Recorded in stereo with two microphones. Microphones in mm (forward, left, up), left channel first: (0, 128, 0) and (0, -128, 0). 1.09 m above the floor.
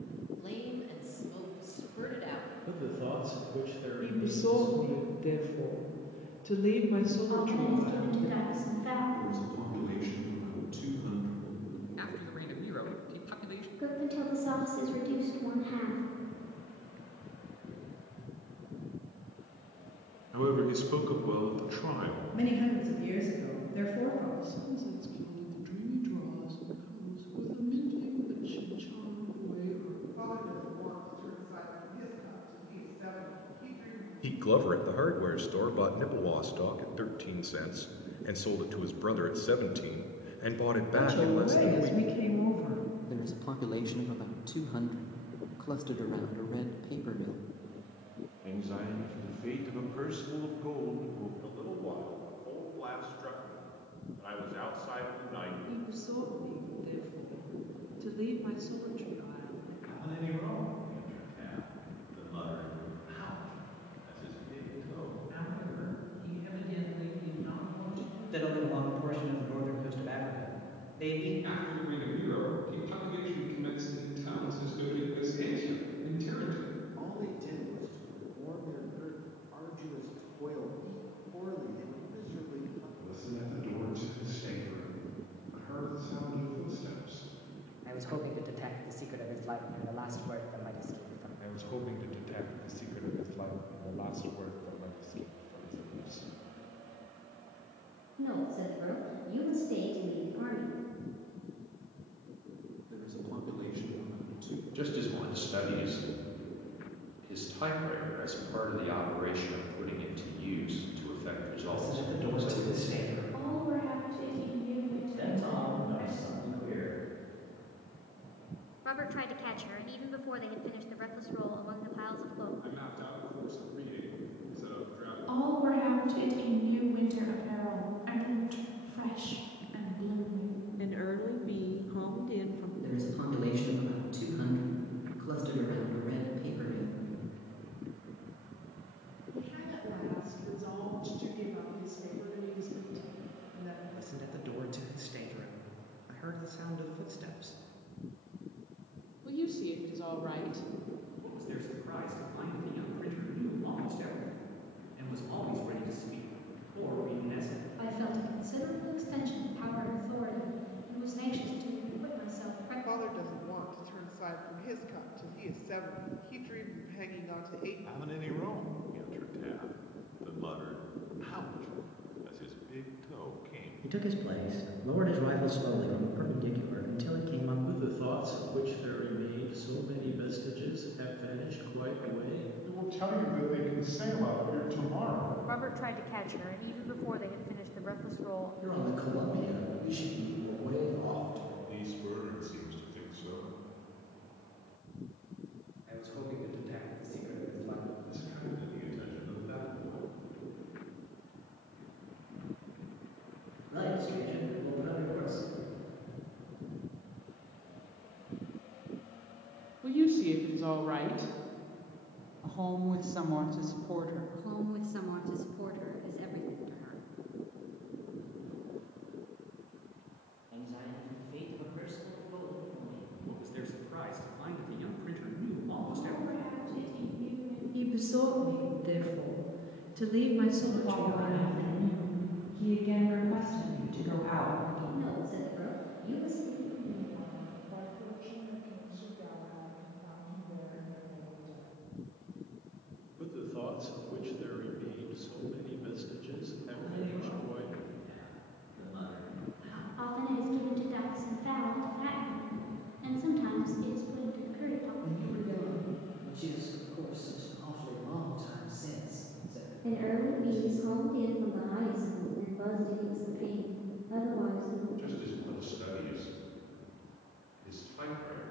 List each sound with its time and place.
0.4 s a woman speaking: 25° left (ahead or behind), 1.3 m
2.7 s a man speaking: 30° right (ahead or behind), 0.8 m
4.0 s a woman speaking: 30° left (ahead or behind), 0.8 m
7.3 s a woman speaking: 50° right (ahead or behind), 2.5 m
9.1 s a man speaking: 40° right (ahead or behind), 2 m
12.0 s a man speaking: 65° left (ahead or behind), 0.7 m
13.8 s a woman speaking: 20° right (ahead or behind), 1.9 m
20.3 s a man speaking: 85° right, 0.9 m
22.3 s a woman speaking: 30° left (ahead or behind), 1.5 m
24.4 s a woman speaking: 65° right (ahead or behind), 1.3 m
30.2 s a woman speaking: 45° right (ahead or behind), 1.8 m
34.2 s a man speaking: 60° left (ahead or behind), 0.5 m
40.9 s a woman speaking: 75° left (ahead or behind), 0.7 m
43.1 s a man speaking: 15° left (ahead or behind), 0.5 m
48.4 s a man speaking: 5° right (ahead or behind), 0.8 m
51.4 s a man speaking: 5° left (ahead or behind), 1.7 m
55.7 s a woman speaking: 75° right (ahead or behind), 1.0 m
59.9 s a man speaking: 5° right (ahead or behind), 3 m
65.3 s a woman speaking: 75° right (ahead or behind), 3 m
68.3 s a man speaking: centre (ahead or behind), 2.5 m
71.4 s a man speaking: 30° right (ahead or behind), 3 m
77.0 s a man speaking: 10° right (ahead or behind), 1.0 m
83.0 s a man speaking: 30° right (ahead or behind), 1.7 m
87.8 s a man speaking: 10° right (ahead or behind), 0.9 m
91.4 s a man speaking: 30° left (ahead or behind), 0.9 m
98.2 s a woman speaking: 75° right (ahead or behind), 1.0 m
102.9 s a man speaking: 20° right (ahead or behind), 1.5 m
104.8 s a man speaking: 20° right (ahead or behind), 1.5 m
111.7 s a man speaking: 30° right (ahead or behind), 3 m
113.3 s a woman speaking: centre (ahead or behind), 1.8 m
115.2 s a man speaking: 50° right (ahead or behind), 3.5 m
118.8 s a woman speaking: 60° left (ahead or behind), 0.5 m
122.6 s a man speaking: 70° right (ahead or behind), 1.6 m
125.3 s a woman speaking: 65° right (ahead or behind), 2 m
130.8 s a woman speaking: 50° left (ahead or behind), 0.5 m
132.8 s a man speaking: 55° right (ahead or behind), 2.5 m
139.3 s a woman speaking: 45° right (ahead or behind), 1.7 m
143.9 s a man speaking: 50° right (ahead or behind), 0.9 m
149.2 s a woman speaking: 15° left (ahead or behind), 0.9 m
151.2 s a man speaking: 65° right (ahead or behind), 1.9 m
157.8 s a woman speaking: 70° right (ahead or behind), 1.9 m
162.9 s a woman speaking: 35° left (ahead or behind), 0.6 m
167.8 s a man speaking: centre (ahead or behind), 0.9 m
173.8 s a man speaking: 60° right (ahead or behind), 1.1 m
177.7 s a man speaking: 75° right (ahead or behind), 0.8 m
182.6 s a man speaking: 5° right (ahead or behind), 2.5 m
185.5 s a woman speaking: 10° left (ahead or behind), 0.5 m
188.6 s a man speaking: 60° right (ahead or behind), 1.9 m
191.7 s a man speaking: 25° right (ahead or behind), 1.9 m
195.9 s a man speaking: 40° right (ahead or behind), 2.5 m
198.1 s a man speaking: 45° right (ahead or behind), 3.5 m
203.7 s a man speaking: 50° right (ahead or behind), 3 m
209.8 s a woman speaking: 5° right (ahead or behind), 1.0 m
212.4 s a woman speaking: 15° right (ahead or behind), 0.8 m
214.3 s a woman speaking: 65° right (ahead or behind), 0.8 m
220.5 s a man speaking: 25° right (ahead or behind), 1.3 m
223.2 s a man speaking: 55° right (ahead or behind), 1.0 m
225.9 s a woman speaking: 30° right (ahead or behind), 1.9 m
227.7 s a woman speaking: 55° right (ahead or behind), 1.1 m
230.7 s a woman speaking: 25° left (ahead or behind), 1.6 m
234.9 s a woman speaking: 45° right (ahead or behind), 1.6 m
236.4 s a woman speaking: 35° right (ahead or behind), 1.1 m
243.2 s a man speaking: 5° right (ahead or behind), 1.4 m
246.7 s a man speaking: 65° right (ahead or behind), 1.1 m
250.0 s a woman speaking: 50° right (ahead or behind), 1.9 m
255.0 s a man speaking: 5° right (ahead or behind), 1.5 m
259.8 s a woman speaking: 35° right (ahead or behind), 1.1 m
265.0 s a man speaking: 35° right (ahead or behind), 3.5 m